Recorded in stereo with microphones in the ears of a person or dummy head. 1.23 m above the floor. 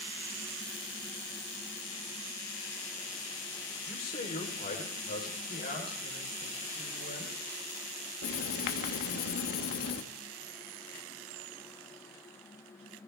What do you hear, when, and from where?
3.9 s a man speaking: 35° left (ahead or behind), 3.5 m; by 7.4 s 55° left (ahead or behind), 5 m
8.2 s writing: 50° left (ahead or behind), 1.0 m